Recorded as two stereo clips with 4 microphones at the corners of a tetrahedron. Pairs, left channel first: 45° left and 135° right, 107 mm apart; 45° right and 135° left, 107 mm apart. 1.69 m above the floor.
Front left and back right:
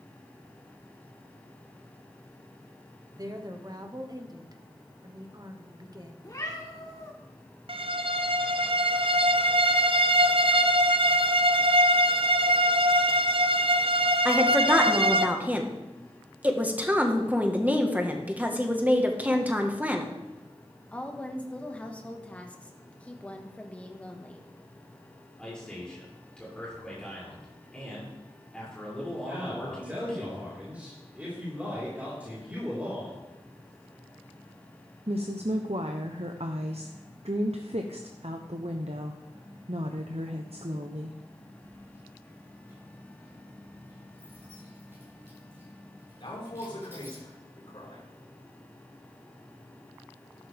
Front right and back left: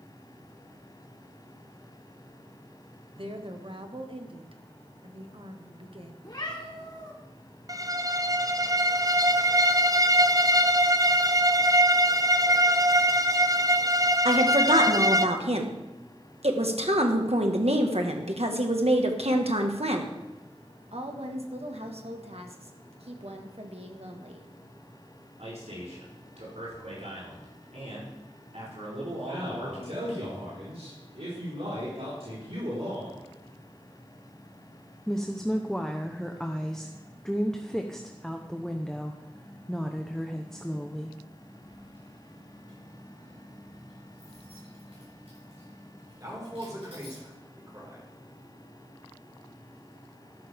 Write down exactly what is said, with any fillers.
There the rabble ended, and the army began. I had forgotten all about him. It was Tom who coined the name for him because he was made of Canton flannel. All one's little household tasks keep one from being lonely. Ice Station to Earthquake Island, and after a little while now, working tell you, Hawkins, if you like, I'll take you along. Missus McGuire, her eyes dreamed fixed out the window, nodded her head slowly. Down falls the crater.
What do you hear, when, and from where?
3.1 s a woman speaking: 170° left, 1.2 m
6.2 s a cat meowing: 5° right, 1.9 m
7.7 s a violin: 170° right, 0.5 m
14.2 s a woman speaking: 150° left, 1.5 m
20.9 s a woman speaking: 120° left, 1.6 m
25.4 s a man speaking: 125° left, 6.5 m
29.2 s a man speaking: 150° left, 4 m
35.1 s a woman speaking: 130° right, 0.8 m
41.6 s keys jangling: 155° left, 7 m
46.2 s a man speaking: 80° left, 4.5 m